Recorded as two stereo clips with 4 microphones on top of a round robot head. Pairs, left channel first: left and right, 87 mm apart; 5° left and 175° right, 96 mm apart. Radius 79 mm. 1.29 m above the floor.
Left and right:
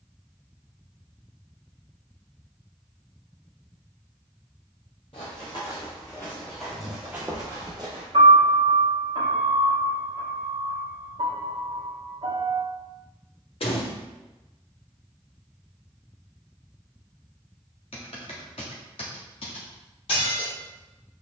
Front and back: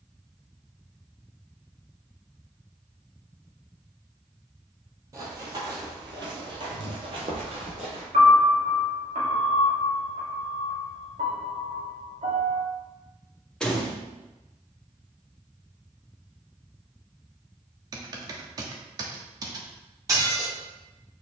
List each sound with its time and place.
5.1 s running footsteps: 135° left, 1.9 m; by 8.0 s 140° right, 1.7 m
8.1 s a piano: 140° right, 2 m
13.6 s a door slam: 85° left, 2 m
17.9 s typing on a keyboard: 135° left, 1.2 m
20.1 s dishes clattering: 130° left, 3 m